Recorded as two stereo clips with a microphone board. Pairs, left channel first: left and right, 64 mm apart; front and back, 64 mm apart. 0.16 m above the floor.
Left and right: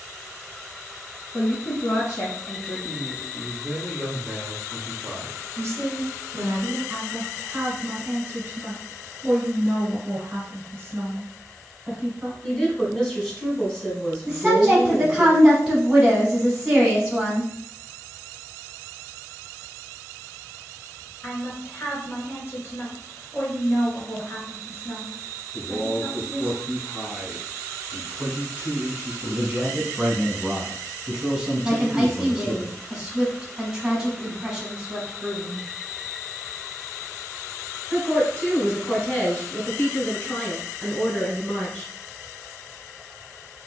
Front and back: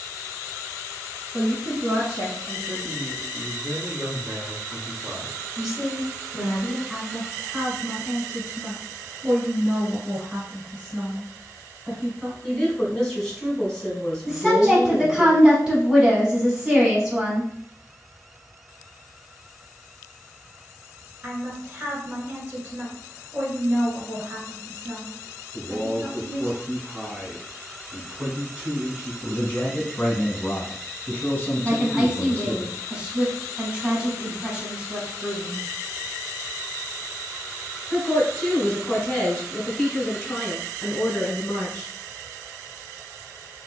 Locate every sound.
1.3 s a woman speaking: 110° left, 1.5 m
3.3 s a man speaking: 160° right, 1.2 m
5.6 s a woman speaking: 95° right, 1.4 m
6.9 s a woman speaking: 120° right, 1.5 m
12.4 s a woman speaking: 50° left, 1.2 m
14.2 s a woman speaking: 120° right, 1.0 m
21.2 s a woman speaking: 125° left, 2.0 m
25.5 s a man speaking: 130° right, 1.3 m
29.2 s a man speaking: 25° right, 1.1 m
31.6 s a woman speaking: 145° right, 1.0 m
37.9 s a woman speaking: 55° left, 1.4 m